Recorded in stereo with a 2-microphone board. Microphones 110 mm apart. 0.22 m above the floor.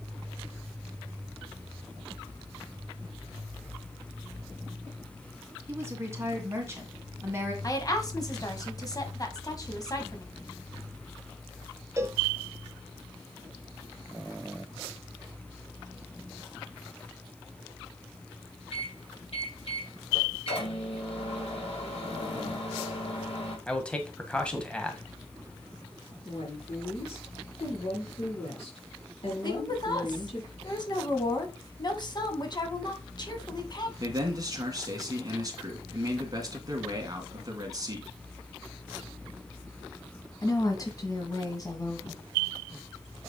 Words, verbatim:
He was a retired merchant. A married... I had asked Missus Darcy to set that statue aside for me. I will take the precaution to add. One please, and one free rest. And leave with us. There is no reward, no sum which I will not cheerfully pay. They then discharged Stacy and his crew and made the best of their way out of the Red Sea. I know I took to their ways all over.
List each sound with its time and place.
5.7 s a woman speaking: 25° right (ahead or behind), 2.5 m
7.6 s a woman speaking: 35° left (ahead or behind), 1.4 m
12.0 s a cowbell: 25° right (ahead or behind), 0.6 m
18.7 s a microwave: 60° left (ahead or behind), 5.5 m
23.7 s a man speaking: 10° left (ahead or behind), 1.0 m
26.2 s a woman speaking: 70° left (ahead or behind), 4 m
29.4 s a woman speaking: 40° left (ahead or behind), 1.5 m
34.0 s a man speaking: 35° right (ahead or behind), 1.9 m
40.4 s a woman speaking: 35° left (ahead or behind), 1.3 m